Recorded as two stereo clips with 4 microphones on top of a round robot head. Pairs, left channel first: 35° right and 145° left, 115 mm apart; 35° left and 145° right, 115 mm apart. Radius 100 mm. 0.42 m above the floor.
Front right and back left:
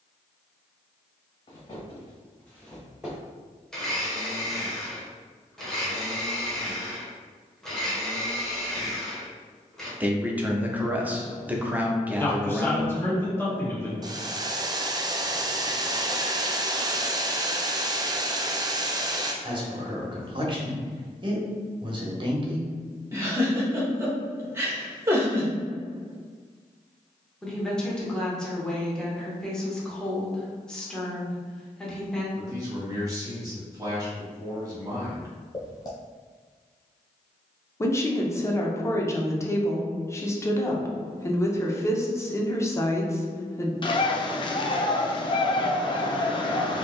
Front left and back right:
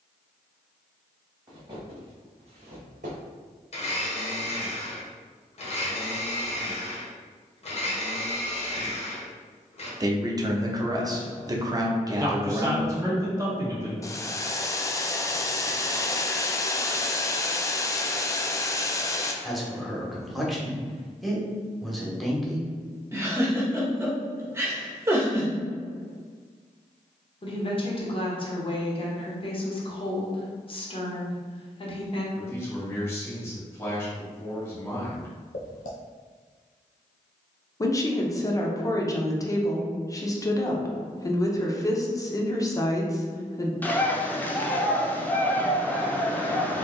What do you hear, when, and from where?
1.5 s footsteps: 85° right, 1.9 m; by 3.2 s 140° right, 1.4 m
3.7 s a blender: 50° left, 1.3 m
10.0 s a man speaking: 150° right, 0.9 m
12.2 s a man speaking: 100° right, 1.6 m
14.0 s boiling: 95° left, 0.5 m
19.4 s a man speaking: 125° left, 1.2 m
23.1 s a giggle: straight behind, 1.2 m
27.4 s a woman speaking: 45° left, 1.2 m
32.4 s a man speaking: 95° left, 1.9 m
35.5 s footsteps: 20° left, 0.7 m
37.8 s a woman speaking: 5° left, 0.8 m
43.8 s a bird: 35° right, 0.7 m